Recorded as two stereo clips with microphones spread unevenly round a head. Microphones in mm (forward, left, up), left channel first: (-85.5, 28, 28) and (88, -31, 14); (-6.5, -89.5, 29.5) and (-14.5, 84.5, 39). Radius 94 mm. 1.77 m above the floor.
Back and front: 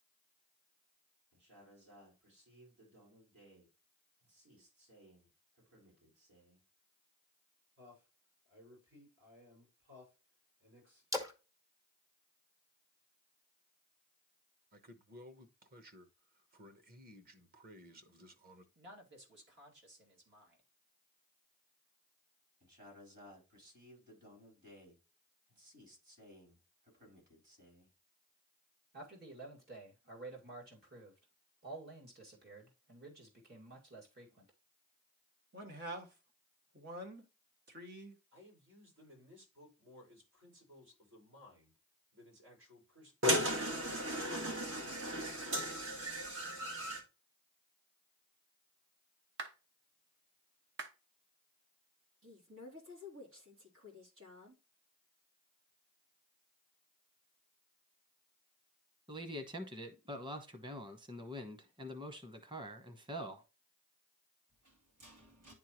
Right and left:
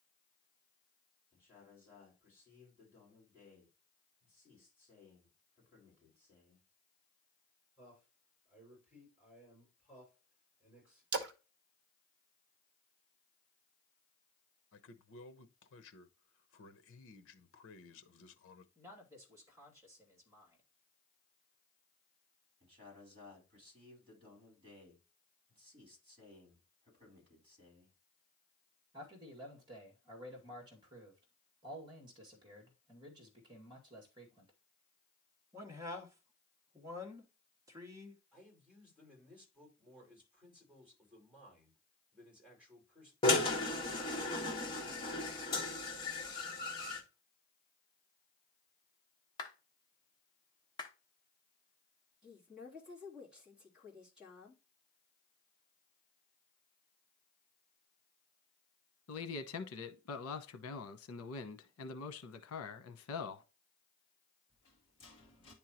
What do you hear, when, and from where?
1.3 s a man speaking: 10° left, 5.5 m
7.8 s a man speaking: 10° left, 6 m
11.1 s a splash: 55° left, 0.9 m
14.7 s a man speaking: 65° right, 1.1 m
18.8 s a man speaking: 15° left, 2.5 m
22.6 s a man speaking: 30° left, 4.5 m
28.9 s a man speaking: 25° left, 2 m
35.5 s a man speaking: 20° left, 1.4 m
38.3 s a man speaking: 10° left, 5.5 m
43.2 s a drill: 20° right, 1.5 m
49.4 s a clap: 20° right, 0.9 m
52.2 s a woman speaking: 5° left, 3.5 m
59.1 s a man speaking: 90° right, 1.0 m
64.5 s a rattle: 25° right, 2.5 m